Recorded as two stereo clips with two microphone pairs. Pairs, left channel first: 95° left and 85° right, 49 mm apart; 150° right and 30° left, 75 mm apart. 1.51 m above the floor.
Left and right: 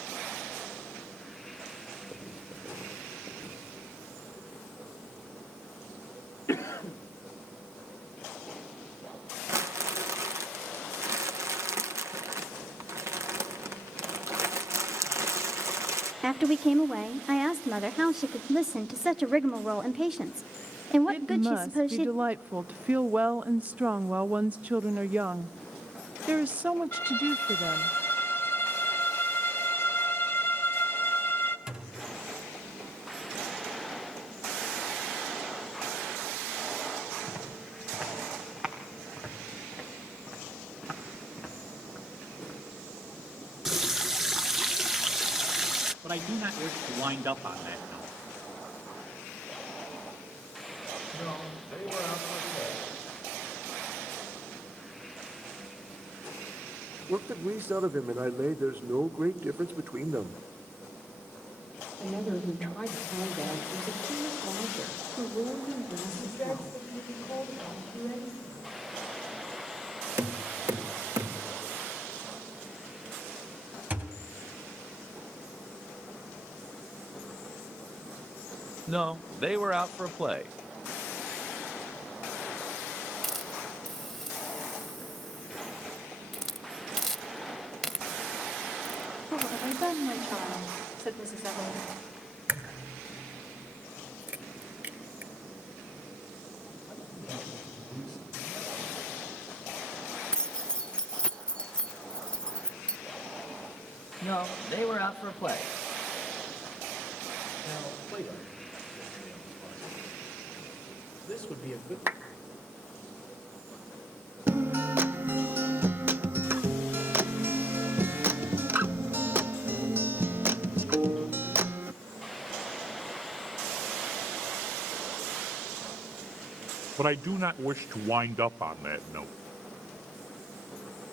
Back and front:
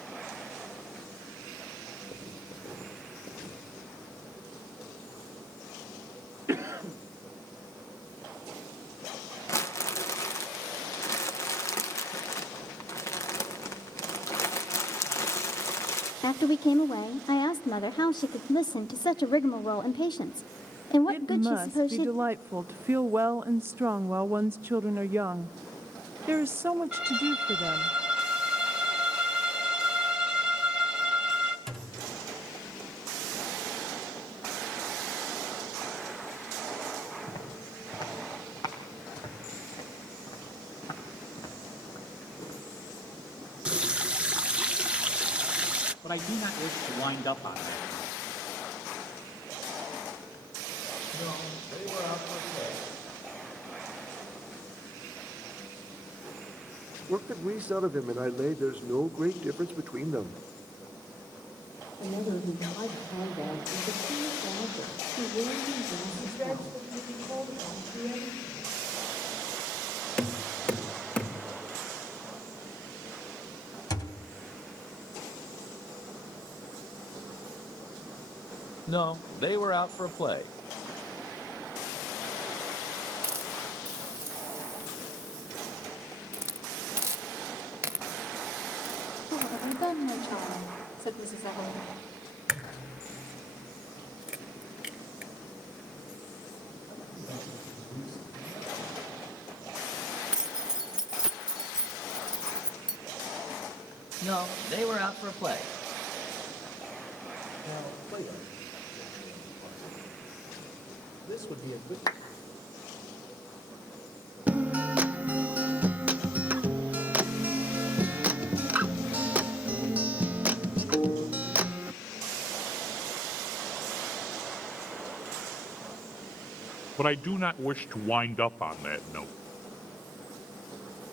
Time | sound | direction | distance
2.1 | writing | 145° right | 7 m
6.5 | a cough | 90° left | 1.2 m
9.5 | crumpling | 100° right | 1.3 m
16.2 | a woman speaking | 165° right | 0.9 m
21.1 | a woman speaking | 30° right | 0.5 m
26.9 | a violin | 110° left | 1.6 m
31.7 | a thud | 80° right | 0.9 m
37.3 | footsteps | 140° right | 3.5 m
43.6 | a running tap | 20° right | 0.6 m
46.0 | a man speaking | 110° right | 2.5 m
51.1 | a man speaking | 160° left | 6.5 m
57.1 | a man speaking | 40° right | 1.1 m
62.0 | a woman speaking | straight behind | 5.5 m
66.2 | a woman speaking | 135° left | 8 m
70.2 | knocking | 70° right | 2 m
73.9 | a thud | 135° right | 2.5 m
78.9 | a man speaking | 165° right | 0.5 m
83.2 | a hiss | 10° left | 1.4 m
89.3 | a woman speaking | 155° right | 3.5 m
92.5 | a crack | 50° right | 1.8 m
96.9 | a man speaking | 170° right | 10 m
100.3 | keys jangling | 110° left | 0.6 m
104.2 | a man speaking | 125° left | 1.6 m
107.7 | a man speaking | 170° left | 5 m
112.1 | a clap | 125° right | 1.6 m
114.5 | a guitar | 40° right | 0.5 m
120.9 | a piano | 105° right | 3 m
127.0 | a man speaking | 80° right | 0.6 m